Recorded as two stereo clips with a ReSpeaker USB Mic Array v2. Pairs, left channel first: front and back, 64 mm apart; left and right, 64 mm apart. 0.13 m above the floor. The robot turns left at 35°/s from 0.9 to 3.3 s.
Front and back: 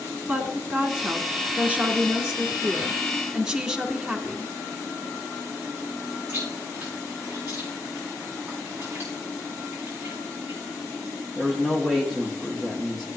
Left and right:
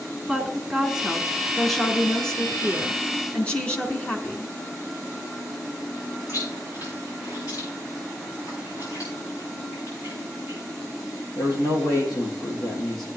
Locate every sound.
0.3 s a woman speaking: 165° right, 1.5 m; by 4.5 s 110° left, 1.5 m
6.3 s chewing: 120° left, 8 m
11.4 s a man speaking: 90° left, 4 m